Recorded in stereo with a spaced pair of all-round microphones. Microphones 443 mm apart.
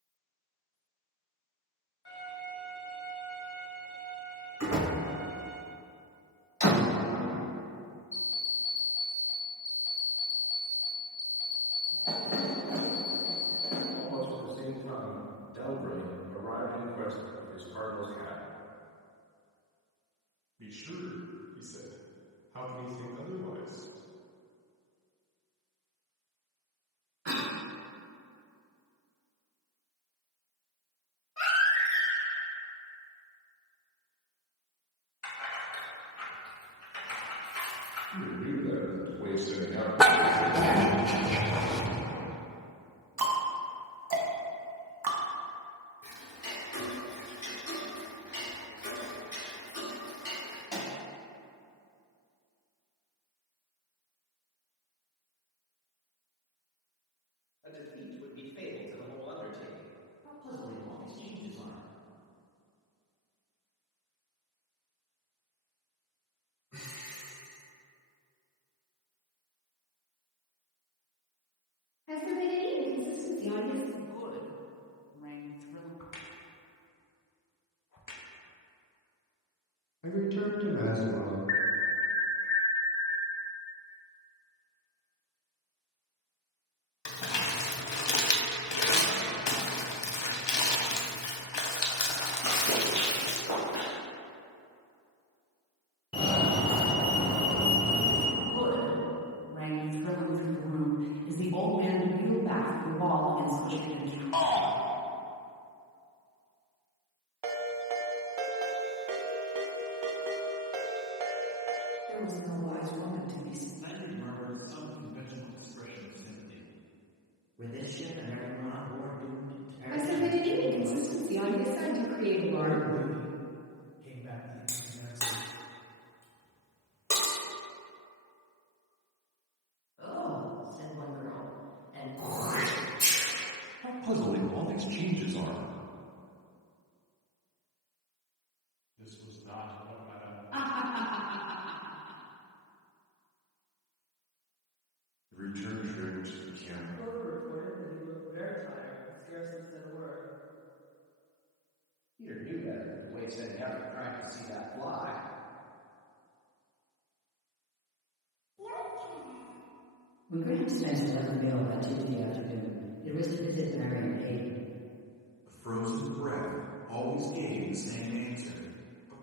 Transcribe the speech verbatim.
Be sure, he said. How can you think otherwise? You knew that way of setting out. A defeat would be fatal to the whole undertaking. How puzzling all these changes are. Has there been any inconsistency on his good? Rang through. I returned to Azeroth. There was no wise woman to be suspended murder with some conventional expression of sympathy. With this ship and everyone on board doomed to perish. Has there been any inconsistency on his side to create a guard? Came back to the answer. Oh, said one girl. And how puzzling all these changes are. This was not what The return trip to the camp. Clover reported that he looked very tired, scarcely said a word. Peter knew that the way setting out to trying to see that fly. When Graham spent another meal that Tuesday afternoon, it was to visit Marion Hayden. A frozen breath always gave the same answer.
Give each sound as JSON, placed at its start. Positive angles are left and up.
{"t": 2.0, "sound": "a violin", "side_deg": 60, "distance_m": 1.7}
{"t": 4.6, "sound": "a door slam", "side_deg": -40, "distance_m": 1.3}
{"t": 6.6, "sound": "a door slam", "side_deg": 65, "distance_m": 1.3}
{"t": 8.1, "sound": "an alarm clock", "side_deg": -75, "distance_m": 1.2}
{"t": 13.9, "sound": "a man speaking", "side_deg": 60, "distance_m": 1.8}
{"t": 20.6, "sound": "a man speaking", "side_deg": -45, "distance_m": 1.4}
{"t": 27.2, "sound": "a cough", "side_deg": -70, "distance_m": 1.1}
{"t": 31.4, "sound": "a baby crying", "side_deg": 40, "distance_m": 1.0}
{"t": 35.2, "sound": "keys jangling", "side_deg": 35, "distance_m": 0.8}
{"t": 38.1, "sound": "a man speaking", "side_deg": -60, "distance_m": 1.3}
{"t": 40.0, "sound": "a dog barking", "side_deg": 0, "distance_m": 0.7}
{"t": 43.2, "sound": "ticking", "side_deg": -55, "distance_m": 0.6}
{"t": 46.0, "sound": "ticking", "side_deg": 45, "distance_m": 2.0}
{"t": 50.7, "sound": "a pop", "side_deg": 65, "distance_m": 1.6}
{"t": 57.6, "sound": "a man speaking", "side_deg": 70, "distance_m": 1.6}
{"t": 60.2, "sound": "a man speaking", "side_deg": 75, "distance_m": 1.4}
{"t": 66.7, "sound": "breathing", "side_deg": 50, "distance_m": 1.5}
{"t": 72.1, "sound": "a woman speaking", "side_deg": 50, "distance_m": 1.6}
{"t": 74.0, "sound": "a woman speaking", "side_deg": 55, "distance_m": 0.5}
{"t": 76.0, "sound": "a crack", "side_deg": 45, "distance_m": 0.5}
{"t": 80.0, "sound": "a man speaking", "side_deg": 50, "distance_m": 0.8}
{"t": 81.5, "sound": "an alarm", "side_deg": 35, "distance_m": 0.8}
{"t": 87.0, "sound": "crumpling", "side_deg": 70, "distance_m": 0.5}
{"t": 92.4, "sound": "running footsteps", "side_deg": 30, "distance_m": 1.6}
{"t": 96.1, "sound": "a fire alarm", "side_deg": 10, "distance_m": 0.9}
{"t": 98.3, "sound": "a woman speaking", "side_deg": 15, "distance_m": 1.2}
{"t": 104.3, "sound": "a shout", "side_deg": 60, "distance_m": 0.6}
{"t": 107.4, "sound": "a ringtone", "side_deg": -80, "distance_m": 0.6}
{"t": 112.1, "sound": "a woman speaking", "side_deg": 50, "distance_m": 1.7}
{"t": 113.8, "sound": "a man speaking", "side_deg": 60, "distance_m": 1.2}
{"t": 117.6, "sound": "a man speaking", "side_deg": -20, "distance_m": 0.9}
{"t": 119.9, "sound": "a woman speaking", "side_deg": -65, "distance_m": 1.0}
{"t": 122.6, "sound": "a man speaking", "side_deg": 15, "distance_m": 1.1}
{"t": 124.7, "sound": "a crack", "side_deg": 5, "distance_m": 0.7}
{"t": 130.0, "sound": "a woman speaking", "side_deg": 40, "distance_m": 1.8}
{"t": 132.2, "sound": "throat clearing", "side_deg": 70, "distance_m": 1.9}
{"t": 133.8, "sound": "a man speaking", "side_deg": -70, "distance_m": 0.7}
{"t": 139.0, "sound": "a man speaking", "side_deg": 75, "distance_m": 1.6}
{"t": 140.5, "sound": "laughter", "side_deg": 60, "distance_m": 1.6}
{"t": 145.3, "sound": "a man speaking", "side_deg": 85, "distance_m": 1.4}
{"t": 146.9, "sound": "a woman speaking", "side_deg": 60, "distance_m": 1.7}
{"t": 152.2, "sound": "a man speaking", "side_deg": 15, "distance_m": 0.9}
{"t": 158.6, "sound": "a child speaking", "side_deg": 0, "distance_m": 1.1}
{"t": 160.3, "sound": "a man speaking", "side_deg": 60, "distance_m": 1.5}
{"t": 165.5, "sound": "a man speaking", "side_deg": 30, "distance_m": 1.3}